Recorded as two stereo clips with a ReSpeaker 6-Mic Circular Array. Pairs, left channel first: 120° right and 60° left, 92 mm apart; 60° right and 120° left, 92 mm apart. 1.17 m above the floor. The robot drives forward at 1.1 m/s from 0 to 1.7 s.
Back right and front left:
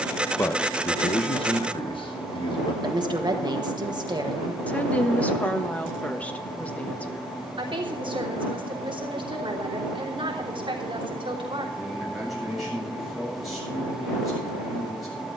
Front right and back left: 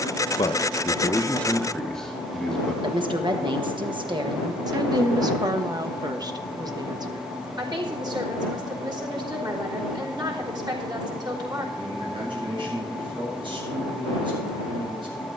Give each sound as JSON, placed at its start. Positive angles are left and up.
{"t": 0.4, "sound": "a man speaking", "azimuth_deg": -55, "distance_m": 0.9}
{"t": 2.8, "sound": "a woman speaking", "azimuth_deg": 95, "distance_m": 1.6}
{"t": 4.7, "sound": "a woman speaking", "azimuth_deg": 165, "distance_m": 1.2}
{"t": 7.6, "sound": "a woman speaking", "azimuth_deg": 80, "distance_m": 3.5}
{"t": 11.8, "sound": "a man speaking", "azimuth_deg": 145, "distance_m": 7.5}